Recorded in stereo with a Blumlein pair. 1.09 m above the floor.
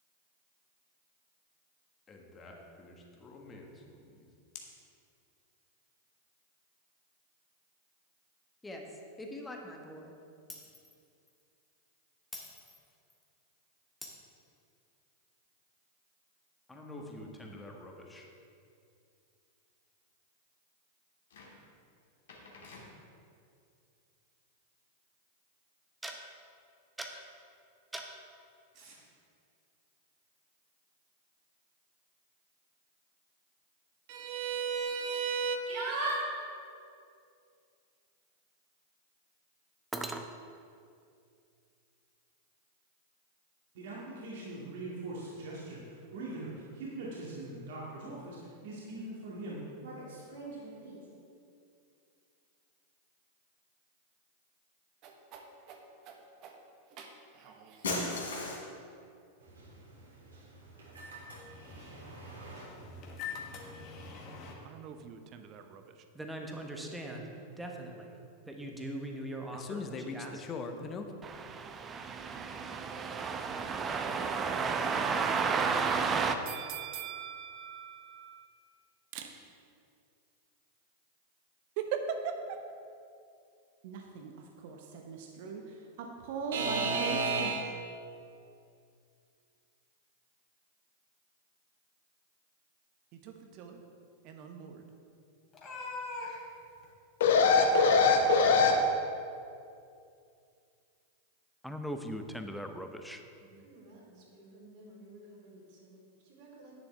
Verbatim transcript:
And that finished the romance movies. Yes, if you like my gore. I don't know if you attended that rubbish. The application of reinforced suggestion, or even hypnotism in the doctor's office, is even for him. Robert sprang to her feet. I don't know if you attended that rubbish. Then I'm to understand, definitely, that you do renew your offer. As soon as they reach the shore, Pinocchio... Nothing, of course, said Miss Drew, appalled by He took the tiller and unmoored. I don't know if you attended that rubbish.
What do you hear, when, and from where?
2.1 s a man speaking: 25° left, 1.8 m
4.5 s a pop: 45° left, 1.4 m
8.6 s a woman speaking: 10° left, 1.5 m
10.5 s breaking glass: 10° left, 1.6 m
16.7 s a man speaking: 10° left, 1.6 m
21.3 s a cupboard door: 60° left, 2.0 m
26.0 s ticking: 5° right, 1.0 m
28.7 s tape being pulled: 40° right, 3.5 m
34.1 s a violin: 50° right, 0.9 m
35.7 s a shout: 30° right, 3.5 m
39.9 s cutlery clinking: 10° right, 0.6 m
43.8 s a man speaking: 55° right, 2 m
49.8 s a woman speaking: 70° right, 4 m
55.0 s a whoosh: 40° right, 1.1 m
57.8 s breaking glass: 65° left, 2.5 m
59.4 s a microwave: 70° right, 3.5 m
61.6 s a microwave: 35° left, 1.5 m
64.6 s a man speaking: 35° right, 0.7 m
66.2 s a man speaking: 5° right, 1.4 m
69.5 s a man speaking: 25° left, 0.9 m
71.2 s a bird: 20° right, 0.6 m
76.5 s a bell: 45° right, 0.6 m
79.1 s a camera shutter: 45° right, 0.9 m
81.8 s a giggle: 45° right, 0.7 m
83.8 s a woman speaking: 50° right, 0.9 m
86.5 s a buzzer: 60° right, 1.3 m
93.1 s a man speaking: 40° right, 1.1 m
95.5 s a cat meowing: 25° left, 2.5 m
97.2 s an alarm: 55° left, 1.0 m
101.6 s a man speaking: straight ahead, 0.8 m
103.4 s a woman speaking: 45° right, 3.5 m